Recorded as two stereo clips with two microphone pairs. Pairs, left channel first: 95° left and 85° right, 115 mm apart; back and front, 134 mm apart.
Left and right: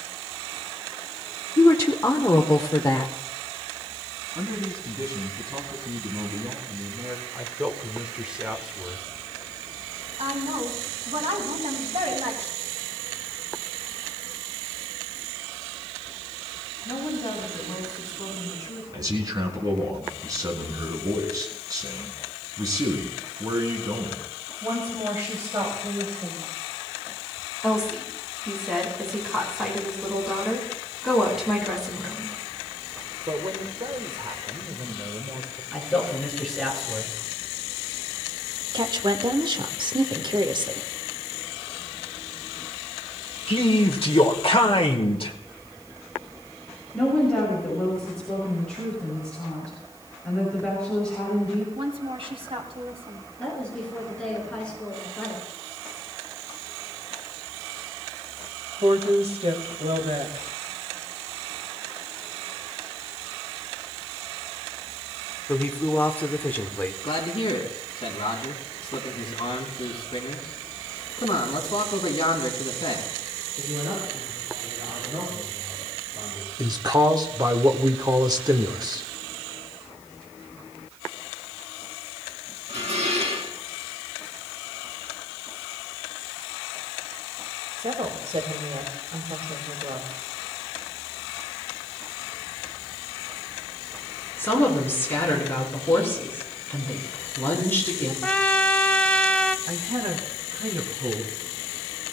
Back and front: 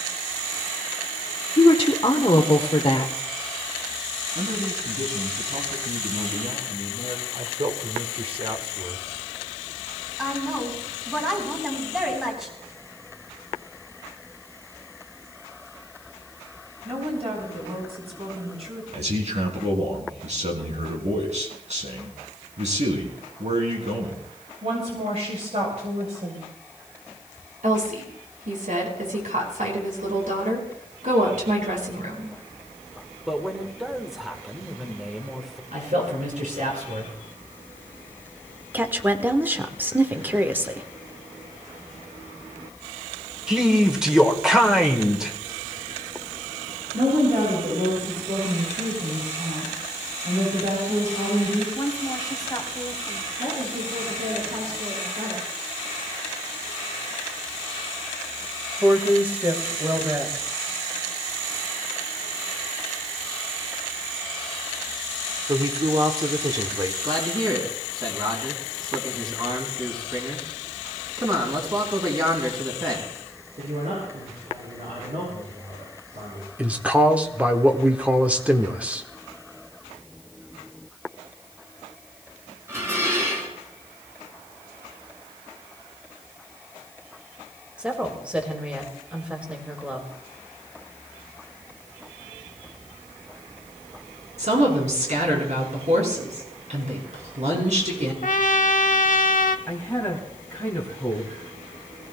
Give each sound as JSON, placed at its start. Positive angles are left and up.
{"t": 1.6, "sound": "a woman speaking", "azimuth_deg": 145, "distance_m": 0.9}
{"t": 4.3, "sound": "a man speaking", "azimuth_deg": -30, "distance_m": 3.5}
{"t": 7.3, "sound": "a man speaking", "azimuth_deg": -10, "distance_m": 1.5}
{"t": 10.2, "sound": "a woman speaking", "azimuth_deg": -90, "distance_m": 4.0}
{"t": 16.9, "sound": "a woman speaking", "azimuth_deg": 35, "distance_m": 6.0}
{"t": 18.9, "sound": "a man speaking", "azimuth_deg": -30, "distance_m": 3.5}
{"t": 24.6, "sound": "a woman speaking", "azimuth_deg": -30, "distance_m": 3.0}
{"t": 27.6, "sound": "a woman speaking", "azimuth_deg": 0, "distance_m": 4.5}
{"t": 33.3, "sound": "a man speaking", "azimuth_deg": -90, "distance_m": 1.6}
{"t": 35.7, "sound": "a man speaking", "azimuth_deg": 5, "distance_m": 5.5}
{"t": 38.7, "sound": "a woman speaking", "azimuth_deg": -70, "distance_m": 1.0}
{"t": 43.5, "sound": "a man speaking", "azimuth_deg": 80, "distance_m": 1.4}
{"t": 46.9, "sound": "a woman speaking", "azimuth_deg": 10, "distance_m": 6.0}
{"t": 51.8, "sound": "a woman speaking", "azimuth_deg": -120, "distance_m": 2.5}
{"t": 53.4, "sound": "a woman speaking", "azimuth_deg": 10, "distance_m": 5.5}
{"t": 58.8, "sound": "a woman speaking", "azimuth_deg": -75, "distance_m": 2.0}
{"t": 65.5, "sound": "a man speaking", "azimuth_deg": 30, "distance_m": 1.1}
{"t": 67.0, "sound": "a man speaking", "azimuth_deg": 50, "distance_m": 3.0}
{"t": 73.6, "sound": "a man speaking", "azimuth_deg": -25, "distance_m": 6.0}
{"t": 76.6, "sound": "a man speaking", "azimuth_deg": -70, "distance_m": 1.0}
{"t": 82.7, "sound": "dishes clattering", "azimuth_deg": -70, "distance_m": 3.5}
{"t": 87.8, "sound": "a woman speaking", "azimuth_deg": -80, "distance_m": 2.5}
{"t": 94.4, "sound": "a woman speaking", "azimuth_deg": 20, "distance_m": 5.0}
{"t": 98.2, "sound": "a trumpet", "azimuth_deg": 170, "distance_m": 0.6}
{"t": 99.7, "sound": "a man speaking", "azimuth_deg": -105, "distance_m": 2.5}